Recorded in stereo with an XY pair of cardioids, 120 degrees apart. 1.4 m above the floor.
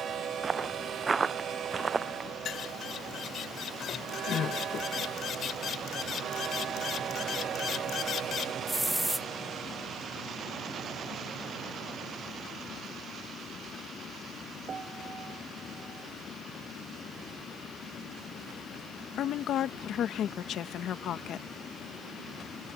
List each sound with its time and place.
0.4 s footsteps: 25° right
2.5 s a bird: 50° left
8.7 s a hiss: 10° right
14.7 s a piano: 35° right
19.2 s a woman speaking: 60° left